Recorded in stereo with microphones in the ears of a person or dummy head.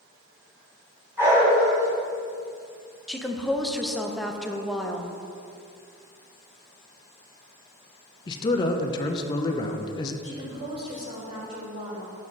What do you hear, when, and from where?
1.2 s a dog barking: 15° right (ahead or behind), 2.5 m
3.1 s a woman speaking: centre (ahead or behind), 0.7 m
8.3 s a man speaking: 25° left (ahead or behind), 0.5 m
10.2 s a woman speaking: 35° right (ahead or behind), 2.5 m